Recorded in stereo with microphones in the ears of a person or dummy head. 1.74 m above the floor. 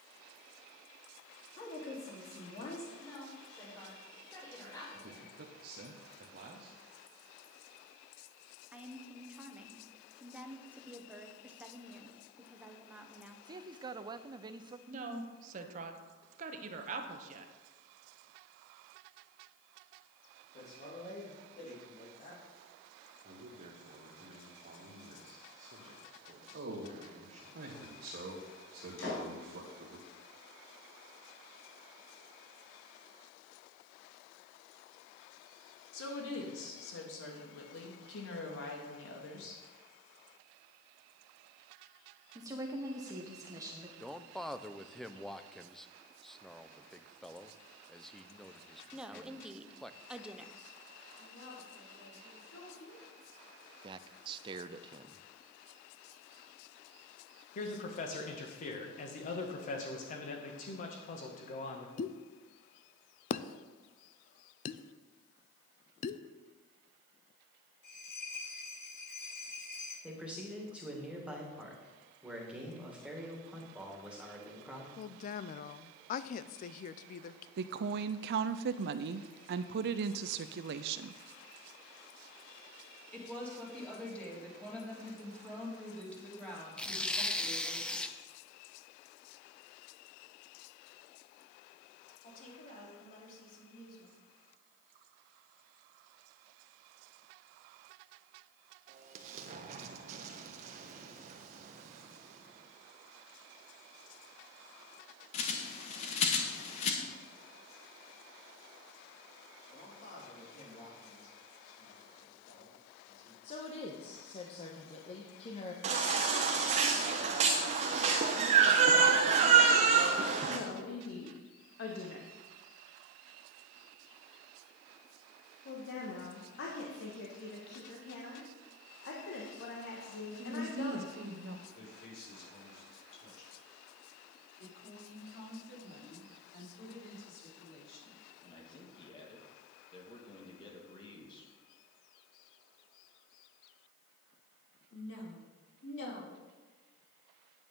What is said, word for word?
How do you get some wise? No, they've got to interact. Did you put scent in glass? I am King Charming, condemned to be a bird for seven years because I will not renounce. See if he's got a weapon of any sort. No, said Trot. We've got to eat our apples yet. That's not a lady. They can make that. I live there for twenty years. Oh, I think so, said John reflectively. So it is, said Sergeant Whitley, keener of eye than the others. Mister Wickham had received his commission. Don't bother with him, Watkins, snarled the big fellow, as he noted his... No, indeed. Flex. A dinner. Jack stared at him. Here the professor interfered, as the other professor was evidently too much puzzled to go on. They proceeded to a nearby park, where a game of aerial punt ball was already in progress. Oh, damn it all. I can't stay here to be the... They coined counterfeit money and put it into circulation. It was but the other day that one of them had been thrown rooted to the ground through the entry. I'll take her out and let her see some amusement. So it is, said Sergeant Whitley, keener of... So indeed, a dinner. Oh, damn it all. I can't think here to either keep or can. I finished what I had to do, and I know it's being done. Their faces almost touched. They coined counterfeit money and put it into circulation. And I think he added that we're going to get a breeze. No, no.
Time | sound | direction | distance
1.6 | a woman speaking | 35° left (ahead or behind) | 3.5 m
3.0 | a woman speaking | 25° left (ahead or behind) | 6 m
4.9 | a man speaking | 55° right (ahead or behind) | 0.9 m
8.7 | a woman speaking | 10° right (ahead or behind) | 1.2 m
13.4 | a man speaking | 30° right (ahead or behind) | 0.5 m
14.9 | a woman speaking | 45° right (ahead or behind) | 1.3 m
20.5 | a man speaking | 55° left (ahead or behind) | 3.5 m
23.2 | a man speaking | 45° right (ahead or behind) | 1.9 m
26.5 | a man speaking | 60° right (ahead or behind) | 2 m
29.0 | a door slam | 75° left (ahead or behind) | 4.5 m
35.9 | a woman speaking | 75° left (ahead or behind) | 2.5 m
42.4 | a woman speaking | 25° right (ahead or behind) | 0.9 m
44.0 | a man speaking | 5° left (ahead or behind) | 0.6 m
48.9 | a woman speaking | centre (ahead or behind) | 0.8 m
51.2 | a woman speaking | 75° left (ahead or behind) | 5 m
53.8 | a man speaking | 25° right (ahead or behind) | 0.6 m
57.5 | a man speaking | 40° left (ahead or behind) | 1.8 m
62.0 | a pop | 50° left (ahead or behind) | 0.5 m
67.8 | a bell | 80° left | 6.5 m
70.0 | a man speaking | 10° right (ahead or behind) | 2 m
75.0 | a woman speaking | 55° left (ahead or behind) | 0.5 m
77.6 | a woman speaking | 65° right (ahead or behind) | 0.5 m
83.1 | a woman speaking | 10° left (ahead or behind) | 3.5 m
86.8 | tearing paper | 5° left (ahead or behind) | 0.7 m
92.2 | a woman speaking | 55° left (ahead or behind) | 4 m
98.9 | an explosion | 45° right (ahead or behind) | 1.1 m
105.3 | a bird | 35° left (ahead or behind) | 1.3 m
109.7 | a man speaking | 50° left (ahead or behind) | 4 m
113.4 | a woman speaking | 40° left (ahead or behind) | 1.2 m
115.8 | a baby crying | 40° right (ahead or behind) | 1.0 m
120.5 | a woman speaking | 60° left (ahead or behind) | 1.2 m
125.7 | a woman speaking | 65° left (ahead or behind) | 1.5 m
130.4 | a woman speaking | 75° right (ahead or behind) | 1.3 m
131.7 | a man speaking | 70° left (ahead or behind) | 4.5 m
134.6 | a woman speaking | 75° left (ahead or behind) | 4 m
138.4 | a man speaking | 35° left (ahead or behind) | 2 m
144.9 | a woman speaking | 80° left | 3 m